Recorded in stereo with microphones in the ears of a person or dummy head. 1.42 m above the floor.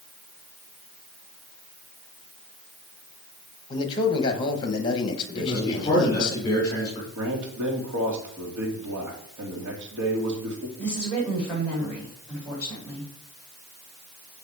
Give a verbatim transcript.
When the children got home from the nutting expedition, it part of that bear transfer, Grant then crossed the Big Black, and the next day was before. This is written from memory, unfortunately.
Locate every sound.
3.7 s a man speaking: 25° left (ahead or behind), 1.5 m
5.3 s a man speaking: 20° left (ahead or behind), 3.5 m
7.2 s a man speaking: 70° right (ahead or behind), 2.5 m
10.8 s a woman speaking: 10° left (ahead or behind), 5.5 m